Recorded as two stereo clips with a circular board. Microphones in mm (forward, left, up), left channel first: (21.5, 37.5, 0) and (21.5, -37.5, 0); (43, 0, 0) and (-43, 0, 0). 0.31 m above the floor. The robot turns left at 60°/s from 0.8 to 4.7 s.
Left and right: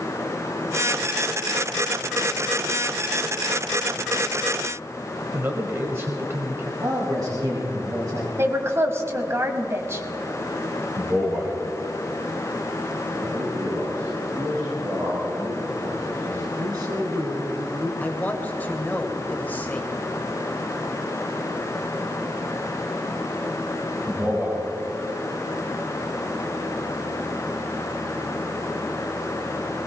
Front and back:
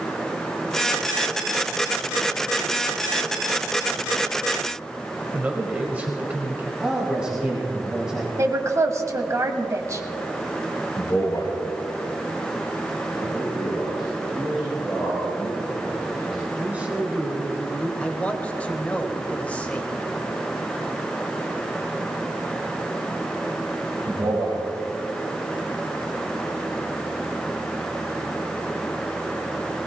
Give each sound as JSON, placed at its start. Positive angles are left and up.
{"t": 5.3, "sound": "a man speaking", "azimuth_deg": -120, "distance_m": 1.3}
{"t": 6.8, "sound": "a man speaking", "azimuth_deg": -100, "distance_m": 2.5}
{"t": 8.4, "sound": "a woman speaking", "azimuth_deg": -135, "distance_m": 1.5}
{"t": 11.0, "sound": "a man speaking", "azimuth_deg": -40, "distance_m": 3.0}
{"t": 13.1, "sound": "a man speaking", "azimuth_deg": -95, "distance_m": 6.5}
{"t": 16.6, "sound": "a man speaking", "azimuth_deg": -110, "distance_m": 2.5}
{"t": 18.0, "sound": "a man speaking", "azimuth_deg": 55, "distance_m": 1.6}
{"t": 24.1, "sound": "a man speaking", "azimuth_deg": -150, "distance_m": 6.0}